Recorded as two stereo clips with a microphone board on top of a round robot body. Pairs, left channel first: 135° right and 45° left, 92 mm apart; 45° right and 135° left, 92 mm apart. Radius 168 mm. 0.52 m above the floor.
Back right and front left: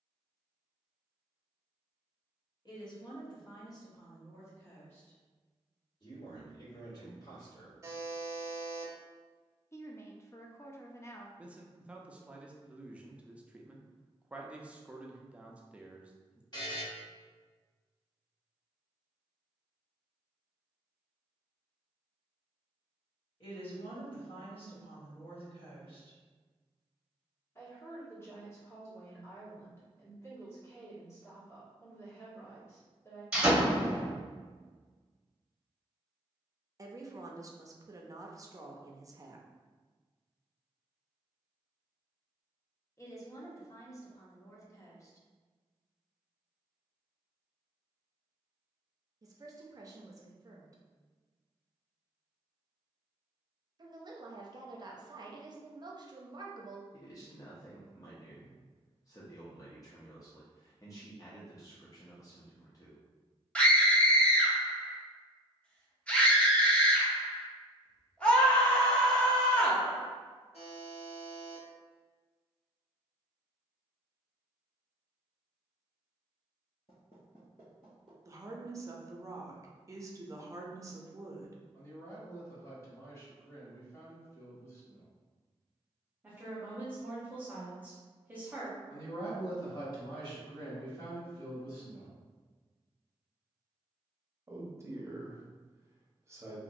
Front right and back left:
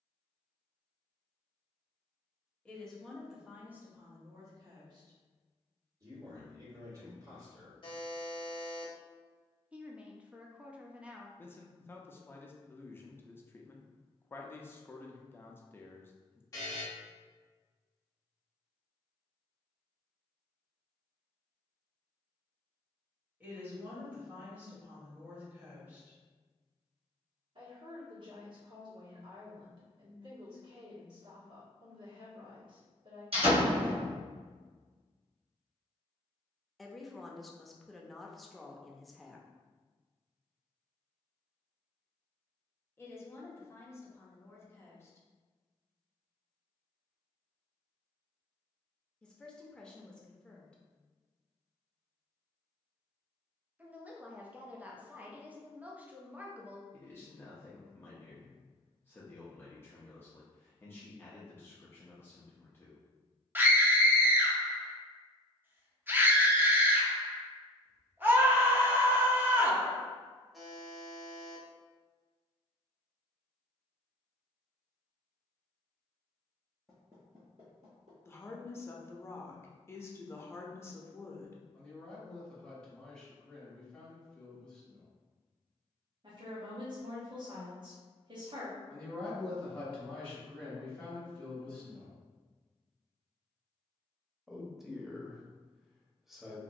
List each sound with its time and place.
2.6 s a woman speaking: 115° right, 1.2 m; by 5.2 s 160° left, 1.5 m
6.0 s a man speaking: straight behind, 1.9 m
7.8 s a buzzer: 15° right, 0.8 m
9.7 s a woman speaking: 160° right, 0.7 m
11.4 s a man speaking: 15° right, 0.7 m
16.5 s a buzzer: 100° right, 1.5 m
23.4 s a woman speaking: 155° right, 1.7 m
27.6 s a woman speaking: 165° left, 1.7 m
33.3 s a door slam: 125° left, 1.9 m
36.8 s a woman speaking: 45° left, 0.7 m
43.0 s a woman speaking: 95° right, 1.0 m
49.2 s a woman speaking: 30° left, 0.7 m
53.8 s a woman speaking: 65° left, 0.8 m
56.9 s a man speaking: 100° right, 0.8 m
63.5 s a scream: 165° left, 1.1 m
70.5 s a buzzer: 135° right, 0.8 m
76.9 s footsteps: 125° right, 0.5 m; by 78.2 s 140° left, 0.9 m
78.2 s a woman speaking: 10° left, 0.8 m
81.7 s a man speaking: 115° right, 1.4 m
86.2 s a woman speaking: 115° left, 1.0 m
88.9 s a man speaking: 115° right, 1.9 m
94.5 s a man speaking: 50° left, 1.0 m